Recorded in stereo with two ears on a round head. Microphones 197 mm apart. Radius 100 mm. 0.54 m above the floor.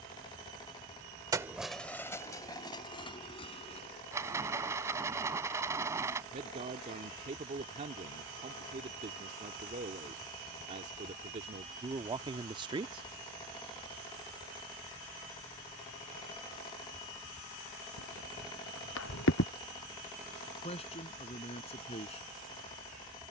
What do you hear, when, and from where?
1.3 s keys jangling: 15° right (ahead or behind); by 4.0 s 30° left (ahead or behind)
4.1 s a rattle: 15° right (ahead or behind)
6.3 s a man speaking: 30° right (ahead or behind)
11.8 s a man speaking: 20° right (ahead or behind)
18.0 s footsteps: 75° left (ahead or behind); by 19.5 s 55° left (ahead or behind)
20.5 s a man speaking: 25° left (ahead or behind)